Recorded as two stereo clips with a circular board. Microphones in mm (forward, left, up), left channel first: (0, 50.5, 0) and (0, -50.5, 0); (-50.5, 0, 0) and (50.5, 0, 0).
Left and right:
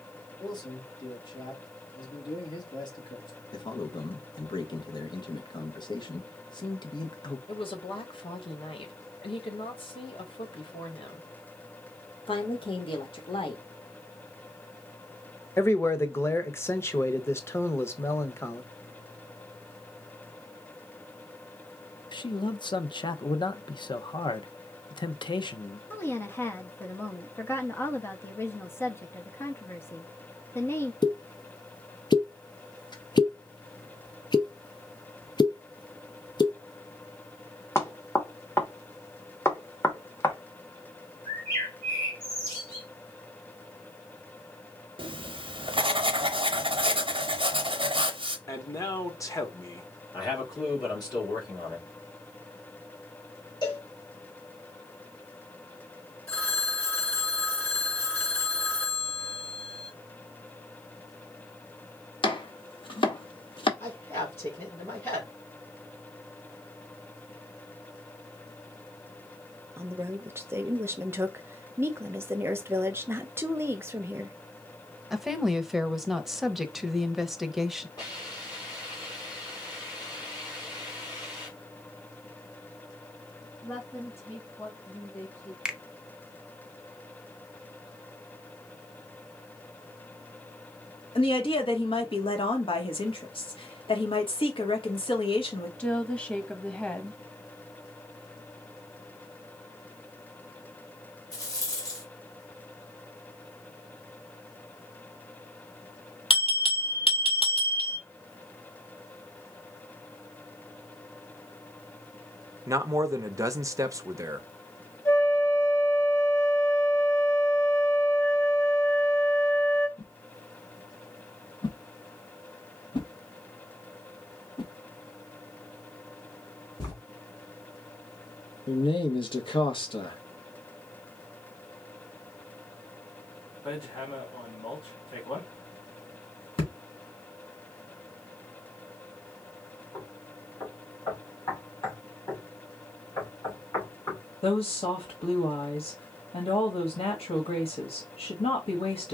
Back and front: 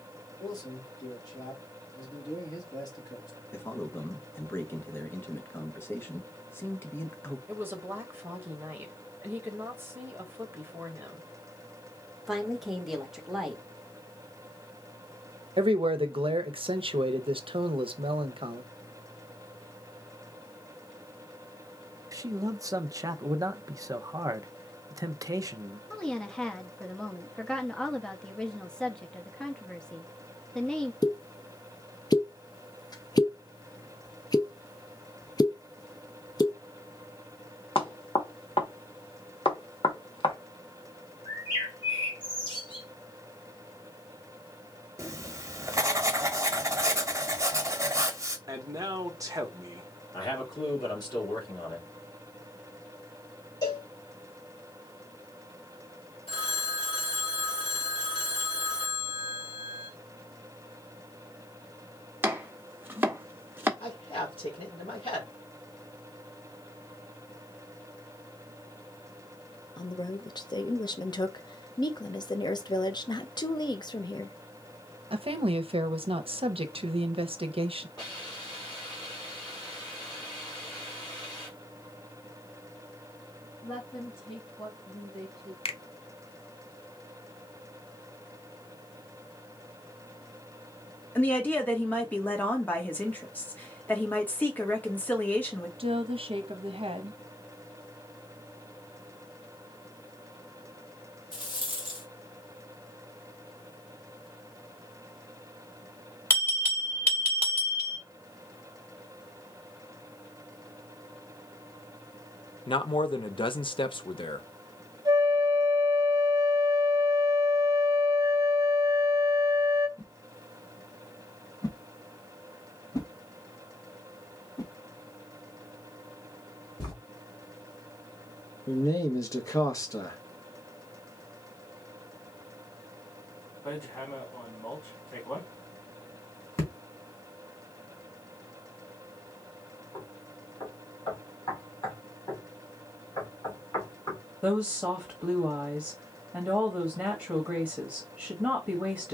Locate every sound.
0.4 s a man speaking: 130° left, 1.8 m
3.5 s a man speaking: 120° left, 0.9 m
7.5 s a woman speaking: 65° left, 1.2 m
12.3 s a woman speaking: 85° left, 1.3 m
15.6 s a man speaking: 25° left, 0.7 m
22.1 s a man speaking: 55° left, 0.5 m
25.9 s a woman speaking: 110° left, 0.7 m
31.0 s a pop: 130° left, 0.6 m
37.8 s knocking: 155° left, 1.2 m
41.2 s a bird: 140° left, 2.5 m
45.0 s writing: 60° right, 0.6 m
48.5 s a man speaking: 45° left, 1.1 m
50.1 s a man speaking: 135° left, 2.5 m
53.6 s a cowbell: 135° left, 3 m
56.3 s a phone ringing: 160° left, 2 m
62.2 s chopping: 65° left, 1.0 m
63.8 s a man speaking: 155° left, 3.5 m
69.8 s a woman speaking: 150° right, 0.7 m
75.1 s a woman speaking: 5° right, 0.7 m
78.0 s a hiss: 135° left, 3 m
83.6 s a woman speaking: 155° left, 2 m
85.7 s a finger snap: 170° right, 0.5 m
91.2 s a woman speaking: 110° left, 1.3 m
95.8 s a woman speaking: 15° left, 0.9 m
101.3 s a rattle: 145° left, 1.8 m
106.3 s a bell: 115° left, 1.8 m
112.7 s a man speaking: 150° right, 0.6 m
115.0 s a flute: 35° left, 1.0 m
120.0 s a whoosh: 125° left, 0.7 m
126.8 s writing: 135° left, 2 m
128.7 s a man speaking: 125° left, 1.0 m
133.7 s hammering: 120° left, 2.5 m
139.9 s knocking: 135° left, 2.5 m
144.4 s a woman speaking: 80° left, 1.3 m